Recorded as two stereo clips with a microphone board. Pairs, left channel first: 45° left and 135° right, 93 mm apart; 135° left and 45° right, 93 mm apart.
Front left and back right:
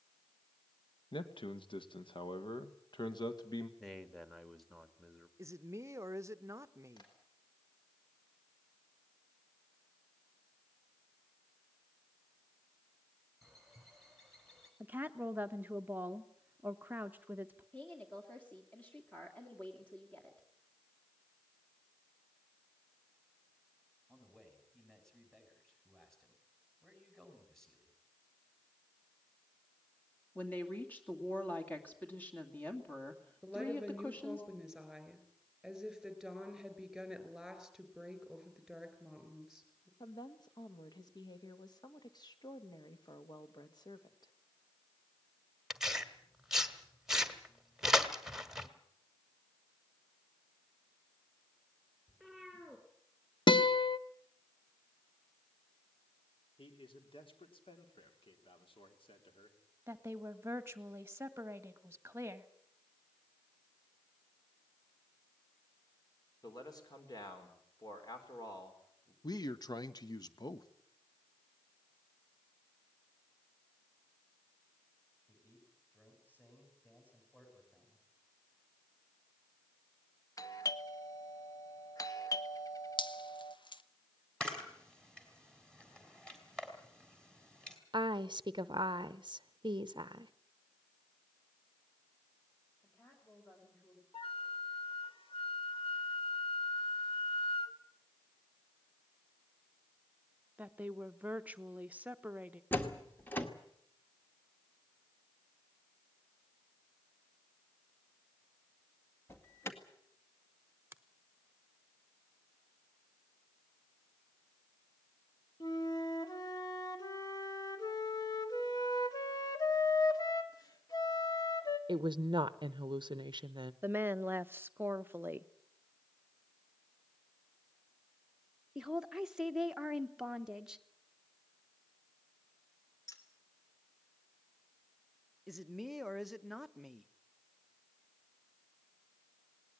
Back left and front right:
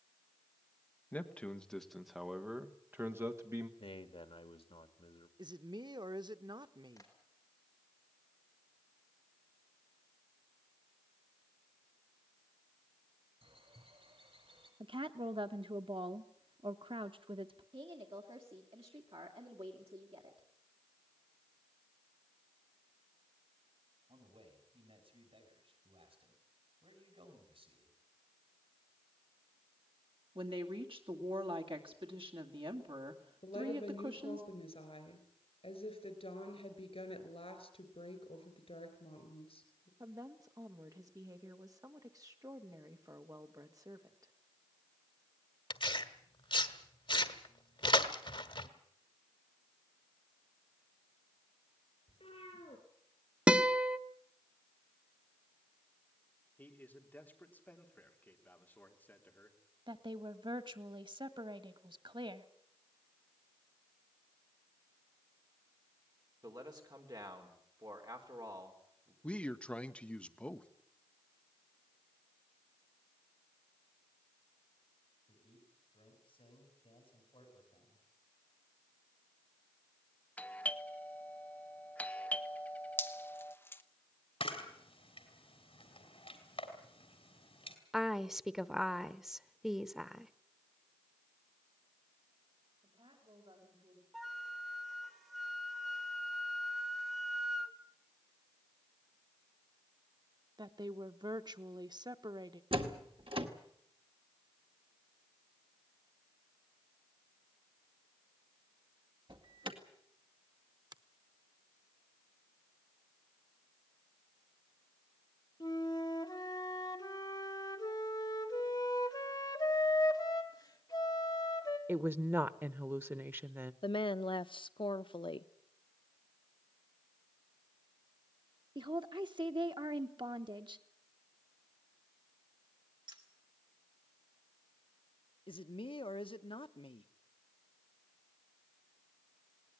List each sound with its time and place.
1.1 s a man speaking: 65° left, 1.7 m; by 3.7 s 5° left, 1.6 m
3.8 s a man speaking: 130° left, 1.8 m
5.4 s a man speaking: 80° right, 0.8 m
7.0 s tapping: 85° left, 5 m
13.4 s a bird: 45° right, 5.5 m
14.8 s a woman speaking: 65° right, 0.8 m
17.7 s a woman speaking: 30° right, 2.5 m
24.1 s a man speaking: 40° right, 6.5 m
30.4 s a woman speaking: 25° right, 2.5 m
33.4 s a woman speaking: 135° left, 4 m
40.0 s a woman speaking: 5° left, 1.9 m
45.7 s tearing paper: 140° left, 1.4 m
52.1 s a cat meowing: 135° left, 5 m
53.5 s a guitar: 30° left, 0.7 m
56.6 s a man speaking: 65° left, 3 m
59.9 s a woman speaking: 70° right, 1.4 m
66.4 s a man speaking: straight ahead, 4 m
69.2 s a man speaking: 65° left, 1.1 m
75.3 s a man speaking: 115° left, 10 m
80.4 s a doorbell: 70° left, 1.0 m
83.0 s dripping: 70° left, 0.9 m
84.4 s a camera shutter: 125° left, 3.5 m
87.9 s a woman speaking: 130° right, 0.7 m
92.8 s a woman speaking: 25° right, 4.5 m
94.1 s a flute: 45° left, 1.4 m
100.6 s a woman speaking: 65° right, 0.9 m
102.7 s a door slam: 25° right, 1.7 m
109.3 s an alarm: 15° right, 2.0 m
110.9 s a finger snap: 75° right, 0.9 m
115.6 s a flute: 90° left, 1.6 m
121.9 s a woman speaking: 110° right, 0.7 m
123.8 s a woman speaking: 160° left, 0.6 m
128.8 s a woman speaking: 55° right, 1.2 m
133.1 s keys jangling: 5° right, 3 m
135.5 s a man speaking: 135° left, 0.8 m